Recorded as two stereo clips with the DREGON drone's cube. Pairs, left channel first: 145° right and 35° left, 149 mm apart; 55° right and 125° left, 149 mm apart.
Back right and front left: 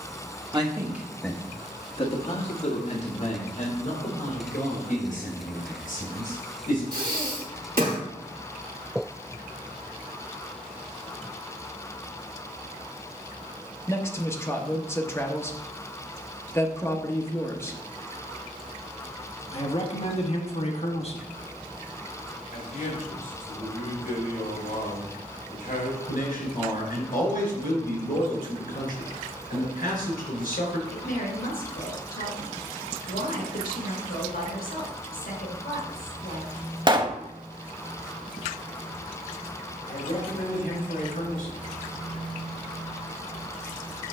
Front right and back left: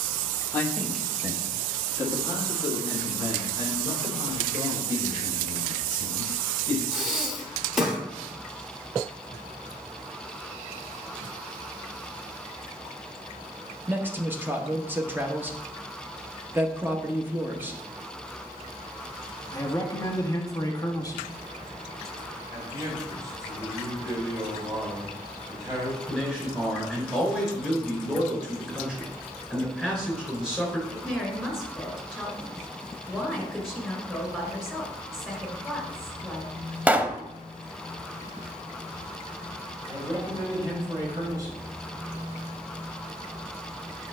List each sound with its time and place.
0.5 s a man speaking: 10° left, 1.0 m; by 6.8 s 175° right, 5.5 m
6.9 s breathing: 40° left, 2 m
13.9 s a man speaking: 175° left, 1.0 m
19.5 s a man speaking: 115° right, 1.2 m
22.5 s a man speaking: 170° right, 4.5 m
26.1 s a man speaking: 150° right, 3.5 m
30.9 s a woman speaking: 150° right, 2.5 m
36.9 s a pop: 55° left, 0.6 m
39.8 s a man speaking: 170° right, 3.5 m